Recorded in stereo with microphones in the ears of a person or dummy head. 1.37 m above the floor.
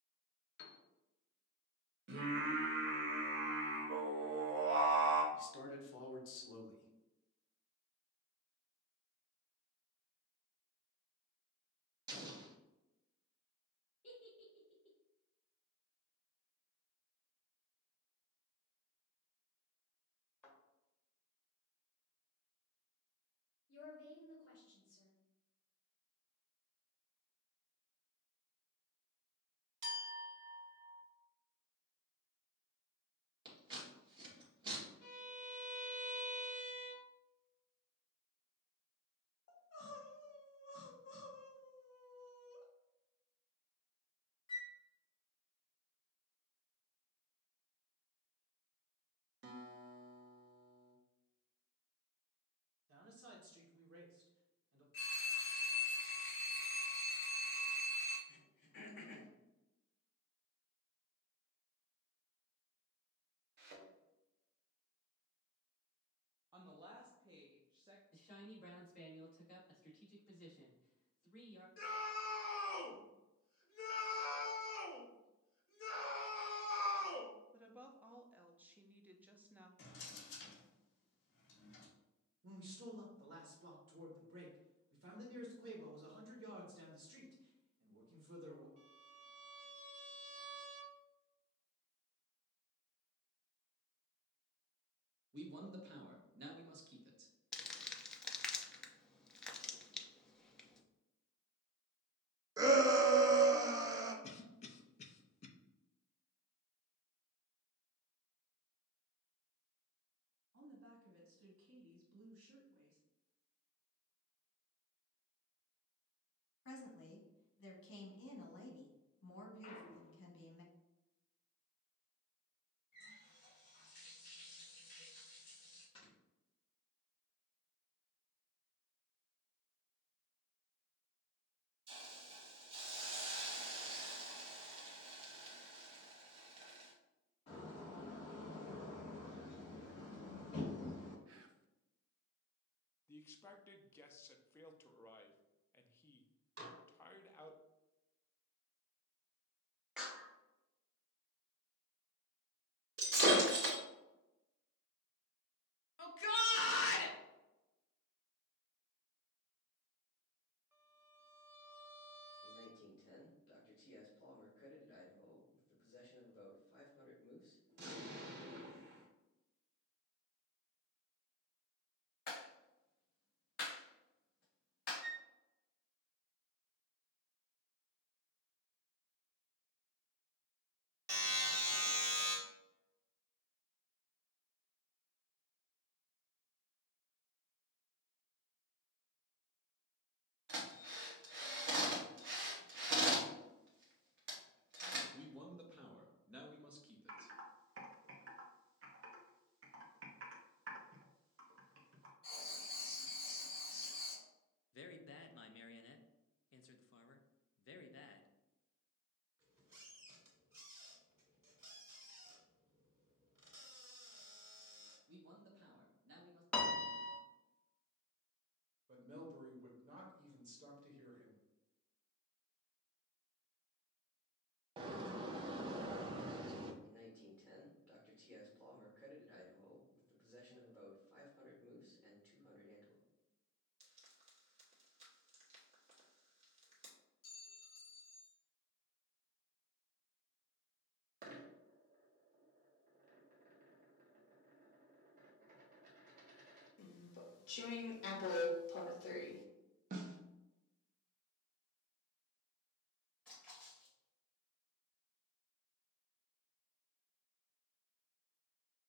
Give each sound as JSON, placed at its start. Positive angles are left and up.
{"t": 0.6, "sound": "a piano", "side_deg": 70, "distance_m": 0.8}
{"t": 2.1, "sound": "singing", "side_deg": -70, "distance_m": 1.0}
{"t": 5.3, "sound": "a man speaking", "side_deg": 80, "distance_m": 0.9}
{"t": 12.1, "sound": "an explosion", "side_deg": -30, "distance_m": 0.8}
{"t": 14.0, "sound": "a giggle", "side_deg": 40, "distance_m": 1.0}
{"t": 20.4, "sound": "a thud", "side_deg": 15, "distance_m": 1.8}
{"t": 23.7, "sound": "a woman speaking", "side_deg": 75, "distance_m": 1.6}
{"t": 29.8, "sound": "a clink", "side_deg": -75, "distance_m": 1.5}
{"t": 33.5, "sound": "scissors", "side_deg": -35, "distance_m": 1.3}
{"t": 35.0, "sound": "a violin", "side_deg": 50, "distance_m": 1.8}
{"t": 39.5, "sound": "crying", "side_deg": 70, "distance_m": 1.0}
{"t": 44.5, "sound": "a flute", "side_deg": 25, "distance_m": 0.6}
{"t": 49.4, "sound": "a guitar", "side_deg": -55, "distance_m": 0.8}
{"t": 52.9, "sound": "a man speaking", "side_deg": -80, "distance_m": 1.4}
{"t": 54.9, "sound": "a phone ringing", "side_deg": 65, "distance_m": 1.6}
{"t": 58.3, "sound": "throat clearing", "side_deg": 65, "distance_m": 1.8}
{"t": 63.6, "sound": "a thud", "side_deg": -55, "distance_m": 1.3}
{"t": 66.5, "sound": "a woman speaking", "side_deg": -20, "distance_m": 0.5}
{"t": 68.1, "sound": "a man speaking", "side_deg": 50, "distance_m": 2.0}
{"t": 71.8, "sound": "a scream", "side_deg": 70, "distance_m": 2.0}
{"t": 77.5, "sound": "a woman speaking", "side_deg": -15, "distance_m": 0.6}
{"t": 79.8, "sound": "a drawer", "side_deg": 65, "distance_m": 1.4}
{"t": 82.4, "sound": "a man speaking", "side_deg": -75, "distance_m": 1.4}
{"t": 88.8, "sound": "a violin", "side_deg": -50, "distance_m": 0.9}
{"t": 95.3, "sound": "a man speaking", "side_deg": -70, "distance_m": 1.2}
{"t": 97.5, "sound": "crumpling", "side_deg": 0, "distance_m": 0.5}
{"t": 102.6, "sound": "a shout", "side_deg": -25, "distance_m": 0.8}
{"t": 104.2, "sound": "a cough", "side_deg": 35, "distance_m": 0.5}
{"t": 110.5, "sound": "a woman speaking", "side_deg": -90, "distance_m": 2.0}
{"t": 116.7, "sound": "a woman speaking", "side_deg": 80, "distance_m": 1.5}
{"t": 119.6, "sound": "a clunk", "side_deg": 40, "distance_m": 0.5}
{"t": 122.9, "sound": "a running tap", "side_deg": 50, "distance_m": 2.0}
{"t": 126.0, "sound": "snoring", "side_deg": 30, "distance_m": 1.4}
{"t": 131.9, "sound": "a hiss", "side_deg": -35, "distance_m": 0.9}
{"t": 137.5, "sound": "a door slam", "side_deg": 35, "distance_m": 1.8}
{"t": 141.2, "sound": "whispering", "side_deg": -75, "distance_m": 0.6}
{"t": 143.1, "sound": "a man speaking", "side_deg": 10, "distance_m": 0.6}
{"t": 146.6, "sound": "dishes clattering", "side_deg": -75, "distance_m": 1.9}
{"t": 150.0, "sound": "a clap", "side_deg": 0, "distance_m": 0.8}
{"t": 153.0, "sound": "breaking glass", "side_deg": -70, "distance_m": 1.9}
{"t": 156.0, "sound": "a shout", "side_deg": 70, "distance_m": 1.0}
{"t": 160.7, "sound": "a violin", "side_deg": -10, "distance_m": 0.6}
{"t": 162.4, "sound": "a man speaking", "side_deg": 65, "distance_m": 2.0}
{"t": 167.7, "sound": "an explosion", "side_deg": -70, "distance_m": 1.7}
{"t": 172.3, "sound": "a clap", "side_deg": 55, "distance_m": 1.8}
{"t": 175.0, "sound": "a flute", "side_deg": -5, "distance_m": 0.7}
{"t": 181.1, "sound": "a buzzer", "side_deg": -25, "distance_m": 1.3}
{"t": 190.5, "sound": "a drill", "side_deg": -60, "distance_m": 1.1}
{"t": 195.1, "sound": "a man speaking", "side_deg": -5, "distance_m": 0.6}
{"t": 197.1, "sound": "typing on a keyboard", "side_deg": -70, "distance_m": 0.9}
{"t": 202.2, "sound": "writing", "side_deg": 30, "distance_m": 2.0}
{"t": 204.7, "sound": "a man speaking", "side_deg": 65, "distance_m": 0.6}
{"t": 209.4, "sound": "a squeak", "side_deg": -20, "distance_m": 1.8}
{"t": 215.1, "sound": "a man speaking", "side_deg": -70, "distance_m": 1.6}
{"t": 216.5, "sound": "a piano", "side_deg": 5, "distance_m": 0.6}
{"t": 218.9, "sound": "a man speaking", "side_deg": -40, "distance_m": 1.1}
{"t": 224.8, "sound": "a door slam", "side_deg": -35, "distance_m": 0.5}
{"t": 226.8, "sound": "a man speaking", "side_deg": 10, "distance_m": 1.4}
{"t": 233.8, "sound": "frying", "side_deg": -40, "distance_m": 1.3}
{"t": 237.2, "sound": "a clink", "side_deg": 55, "distance_m": 1.7}
{"t": 241.2, "sound": "a dropped coin", "side_deg": -55, "distance_m": 1.2}
{"t": 246.8, "sound": "chewing", "side_deg": 60, "distance_m": 0.7}
{"t": 249.9, "sound": "a snare drum", "side_deg": -50, "distance_m": 0.9}
{"t": 253.2, "sound": "a splash", "side_deg": 10, "distance_m": 1.5}